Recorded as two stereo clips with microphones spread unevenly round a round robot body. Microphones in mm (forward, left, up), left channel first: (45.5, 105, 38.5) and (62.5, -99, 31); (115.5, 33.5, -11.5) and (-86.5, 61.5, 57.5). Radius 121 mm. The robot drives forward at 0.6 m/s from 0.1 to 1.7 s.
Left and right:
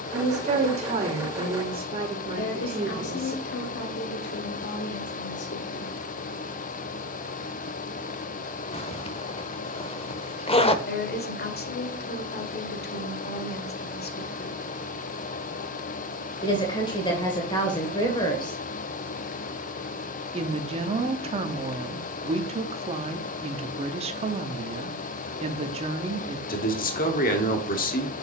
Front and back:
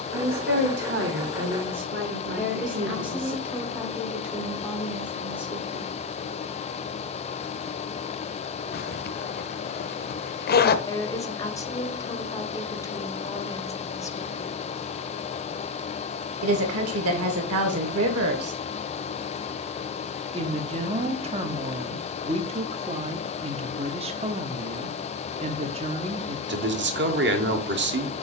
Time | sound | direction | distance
0.1 | a woman speaking | 130° right | 2 m
2.4 | a woman speaking | 80° left | 1.7 m
8.7 | a zipper | 30° left | 0.9 m
10.9 | a woman speaking | 60° left | 2.0 m
16.4 | a woman speaking | 165° left | 2.5 m
20.3 | a woman speaking | 120° right | 1.1 m
26.5 | a man speaking | 135° left | 1.5 m